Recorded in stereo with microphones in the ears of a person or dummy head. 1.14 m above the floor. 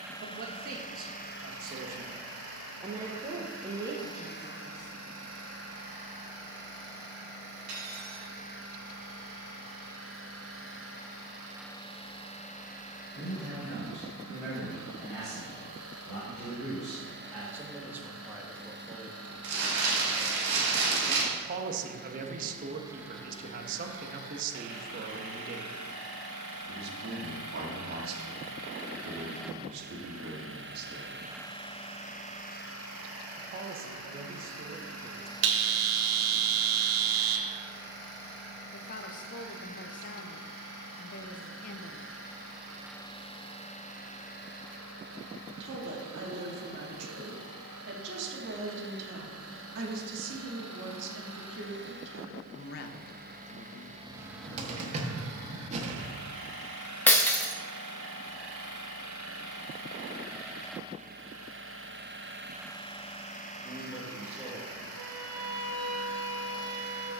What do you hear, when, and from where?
0.2 s a man speaking: 45° right (ahead or behind), 1.4 m
2.8 s a woman speaking: 25° right (ahead or behind), 0.9 m
7.7 s cutlery clinking: 50° right (ahead or behind), 3 m
13.1 s a man speaking: 5° left (ahead or behind), 3.5 m
17.5 s a man speaking: 10° right (ahead or behind), 1.1 m
19.4 s crumpling: 85° right, 3.5 m
21.3 s a man speaking: 40° right (ahead or behind), 0.9 m
26.7 s a man speaking: 50° right (ahead or behind), 1.9 m
33.4 s a man speaking: 40° right (ahead or behind), 0.8 m
35.4 s a bell: 55° right (ahead or behind), 0.9 m
38.7 s a woman speaking: 45° left (ahead or behind), 0.7 m
45.6 s a woman speaking: 60° right (ahead or behind), 1.7 m
52.5 s a man speaking: 50° left (ahead or behind), 0.7 m
54.1 s a cupboard door: 35° right (ahead or behind), 1.2 m
57.1 s breaking glass: 10° left (ahead or behind), 0.6 m
63.6 s a man speaking: 10° right (ahead or behind), 4 m
64.9 s a violin: 80° right, 1.9 m